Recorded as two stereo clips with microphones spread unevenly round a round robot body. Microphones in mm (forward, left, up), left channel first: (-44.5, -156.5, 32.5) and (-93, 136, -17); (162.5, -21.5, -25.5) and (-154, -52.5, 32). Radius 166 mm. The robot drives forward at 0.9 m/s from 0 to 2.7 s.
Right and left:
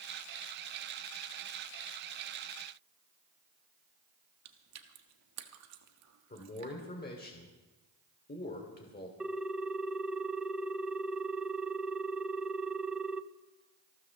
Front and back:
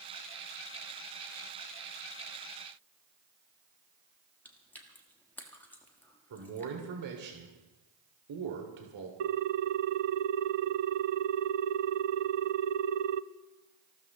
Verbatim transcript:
For more information or to follow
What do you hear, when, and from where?
4.5 s chewing: 85° left, 1.2 m
6.3 s a man speaking: 140° right, 2.5 m
9.2 s a ringtone: 175° right, 0.5 m